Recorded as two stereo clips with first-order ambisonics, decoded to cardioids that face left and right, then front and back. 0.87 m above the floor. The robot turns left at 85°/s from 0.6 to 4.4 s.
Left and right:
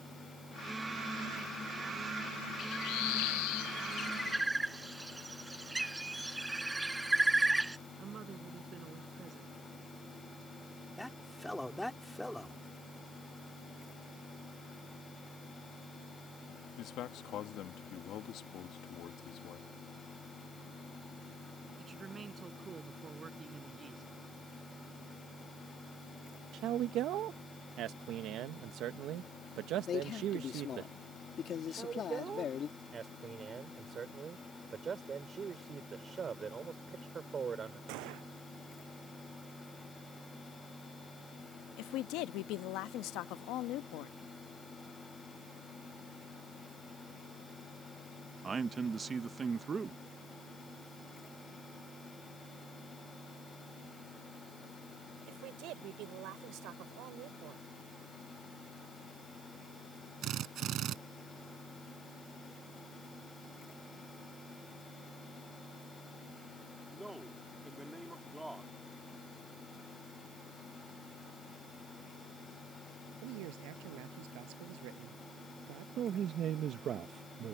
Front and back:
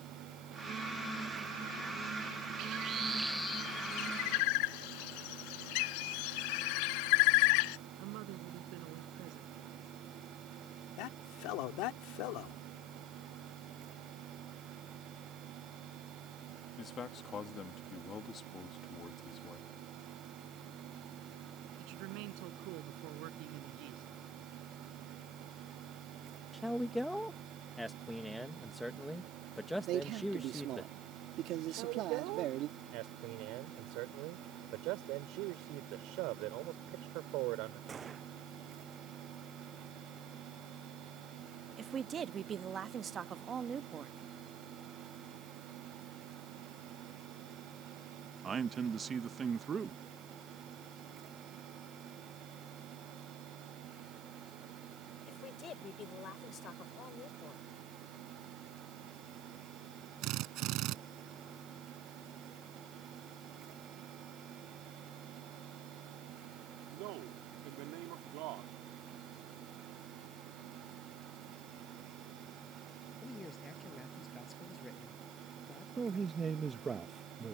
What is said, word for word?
That fellow, that fellow. These facts caused them to be well disposed towards his wife. He should remain till cool before working in the east. Shall we go? Asked Queen Anne uncertainly, but just They'd then she received the because the supplies varied. Asked Queen Anne uncertainly, but just then she received the shove that almost pitched her forward on her feet. If we did, we'd be the laughingstock of all Newport. I intend to see the thing through. If we did, we'd be the laughingstock of all Newport. No, in the name of God. Twenty years after Matthew's Gospel was written, God... Oh, his name is Ralph.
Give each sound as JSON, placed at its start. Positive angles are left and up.
{"t": 2.6, "sound": "a bird", "azimuth_deg": 150}
{"t": 8.0, "sound": "a woman speaking", "azimuth_deg": -155}
{"t": 11.0, "sound": "a man speaking", "azimuth_deg": 5}
{"t": 16.8, "sound": "a man speaking", "azimuth_deg": 55}
{"t": 21.8, "sound": "a man speaking", "azimuth_deg": -165}
{"t": 26.5, "sound": "a man speaking", "azimuth_deg": -85}
{"t": 29.9, "sound": "a man speaking", "azimuth_deg": 145}
{"t": 31.7, "sound": "a man speaking", "azimuth_deg": -160}
{"t": 37.9, "sound": "a gunshot", "azimuth_deg": -110}
{"t": 41.8, "sound": "a woman speaking", "azimuth_deg": 115}
{"t": 48.4, "sound": "a man speaking", "azimuth_deg": -140}
{"t": 55.3, "sound": "a woman speaking", "azimuth_deg": -55}
{"t": 60.2, "sound": "a drill", "azimuth_deg": -145}
{"t": 66.9, "sound": "a man speaking", "azimuth_deg": 180}
{"t": 73.2, "sound": "a man speaking", "azimuth_deg": -75}
{"t": 76.0, "sound": "a man speaking", "azimuth_deg": -120}